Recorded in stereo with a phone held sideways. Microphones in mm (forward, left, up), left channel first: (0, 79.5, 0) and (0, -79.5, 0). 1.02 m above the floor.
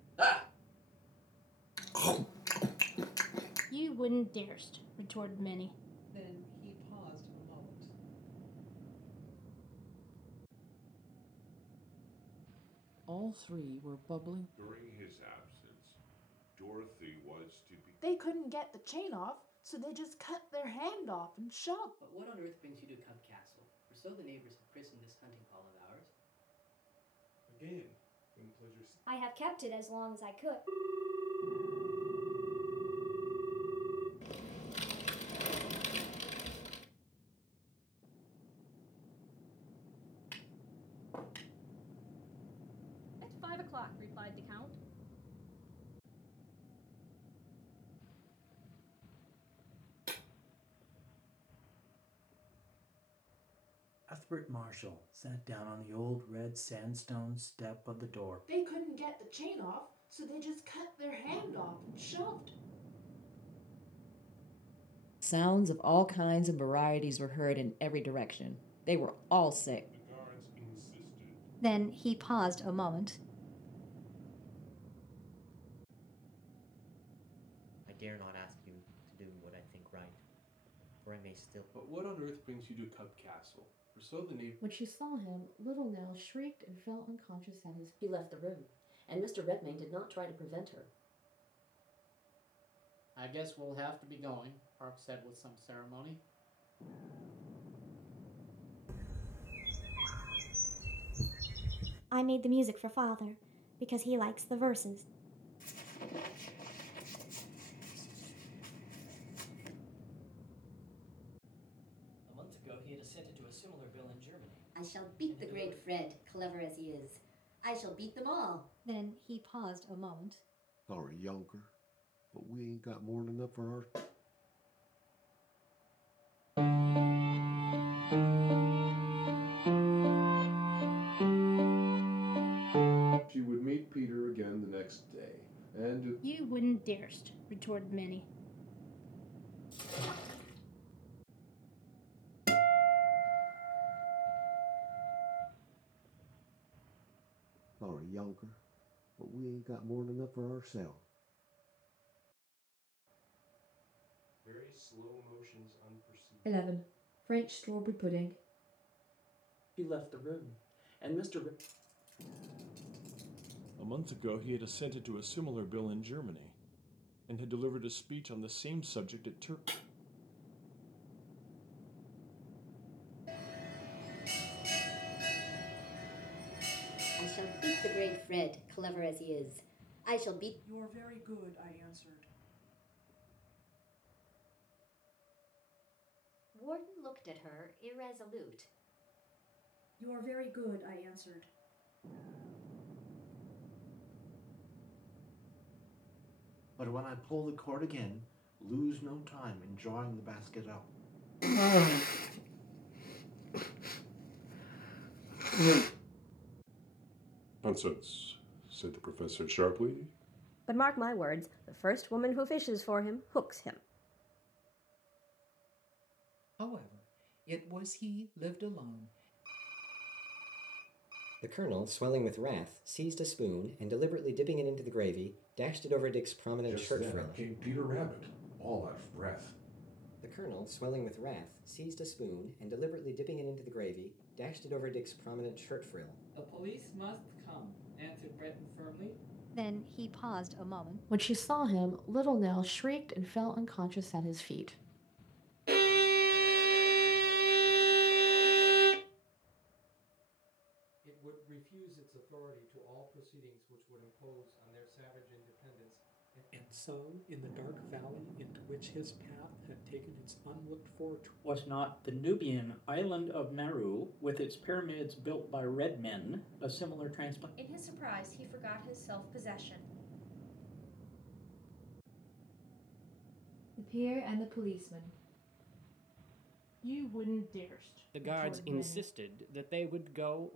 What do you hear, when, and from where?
0.2 s a shout: 10° right (ahead or behind), 3 m
1.8 s chewing: 20° left (ahead or behind), 1.1 m
3.7 s a woman speaking: 30° left (ahead or behind), 0.9 m
6.1 s a woman speaking: 60° right (ahead or behind), 4.5 m
13.1 s a woman speaking: 30° right (ahead or behind), 0.6 m
14.6 s a man speaking: 70° right (ahead or behind), 2.5 m
18.0 s a woman speaking: 20° left (ahead or behind), 1.1 m
22.0 s a man speaking: 60° right (ahead or behind), 3.5 m
27.5 s a man speaking: 70° right (ahead or behind), 5 m
29.1 s a woman speaking: 45° right (ahead or behind), 2 m
30.7 s a ringtone: 20° right (ahead or behind), 1.3 m
34.2 s typing on a keyboard: 45° left (ahead or behind), 1.0 m
40.3 s tapping: 10° left (ahead or behind), 2.5 m
43.2 s a woman speaking: 20° right (ahead or behind), 0.9 m
50.1 s breaking glass: 65° right (ahead or behind), 2.5 m
54.1 s a man speaking: 20° right (ahead or behind), 1.7 m
58.5 s a woman speaking: 80° right, 4.5 m
65.2 s a woman speaking: 55° left (ahead or behind), 0.7 m
69.9 s a man speaking: 65° right (ahead or behind), 6.5 m
71.6 s a woman speaking: 5° right (ahead or behind), 0.7 m
77.9 s a man speaking: 70° right (ahead or behind), 1.4 m
81.7 s a man speaking: 35° right (ahead or behind), 2.5 m
84.6 s a woman speaking: 65° right (ahead or behind), 1.5 m
88.0 s a woman speaking: 30° right (ahead or behind), 2.5 m
93.2 s a man speaking: 25° right (ahead or behind), 2.5 m
98.9 s a bird: 15° right (ahead or behind), 0.7 m
102.1 s a woman speaking: 40° right (ahead or behind), 0.7 m
105.6 s a squeak: 60° left (ahead or behind), 1.2 m
112.3 s a man speaking: 40° right (ahead or behind), 4 m
114.8 s a woman speaking: 75° right (ahead or behind), 2.5 m
118.8 s a woman speaking: 35° right (ahead or behind), 1.2 m
120.9 s a man speaking: 10° left (ahead or behind), 0.8 m
124.0 s a snare drum: 25° left (ahead or behind), 3 m
126.6 s a piano: 35° right (ahead or behind), 0.9 m
133.3 s a man speaking: 60° right (ahead or behind), 1.6 m
136.2 s a woman speaking: 60° left (ahead or behind), 0.8 m
139.7 s a splash: 30° left (ahead or behind), 2 m
142.5 s a guitar: 70° right (ahead or behind), 1.1 m
147.8 s a man speaking: 20° right (ahead or behind), 0.7 m
154.4 s a man speaking: 70° right (ahead or behind), 6 m
156.4 s a woman speaking: 85° right, 1.0 m
159.8 s a woman speaking: 5° left (ahead or behind), 2.5 m
161.6 s crushing: 65° right (ahead or behind), 5 m
163.8 s a man speaking: 35° right (ahead or behind), 0.6 m
169.7 s breaking glass: 45° right (ahead or behind), 4.5 m
173.3 s a bell: 75° right (ahead or behind), 2 m
177.2 s a woman speaking: 60° left (ahead or behind), 1.4 m
180.7 s a woman speaking: 80° right, 2.5 m
186.5 s a woman speaking: 5° left (ahead or behind), 2.5 m
190.0 s a woman speaking: 75° right (ahead or behind), 3 m
196.8 s a man speaking: 5° left (ahead or behind), 2.5 m
201.4 s a cough: 70° left (ahead or behind), 0.7 m
207.6 s a man speaking: 40° right (ahead or behind), 1.2 m
210.7 s a woman speaking: 20° left (ahead or behind), 0.6 m
216.6 s a woman speaking: 55° right (ahead or behind), 1.3 m
219.4 s typing on a keyboard: 30° right (ahead or behind), 1.5 m
221.4 s a man speaking: 50° right (ahead or behind), 1.1 m
226.7 s a man speaking: 55° right (ahead or behind), 2.5 m
230.2 s a man speaking: 60° left (ahead or behind), 1.4 m
236.3 s a man speaking: 85° right, 5.5 m
239.5 s a woman speaking: 5° right (ahead or behind), 0.5 m
241.1 s a woman speaking: centre (ahead or behind), 1.0 m
245.7 s a violin: 80° right, 0.7 m
251.0 s a man speaking: 80° right, 5.5 m
256.5 s a man speaking: 60° right (ahead or behind), 1.5 m
261.4 s a man speaking: 35° left (ahead or behind), 1.8 m
267.6 s a woman speaking: 80° right, 2 m
273.8 s a woman speaking: 30° right (ahead or behind), 1.8 m
276.8 s a woman speaking: 20° left (ahead or behind), 1.6 m
278.1 s a man speaking: 50° right (ahead or behind), 0.6 m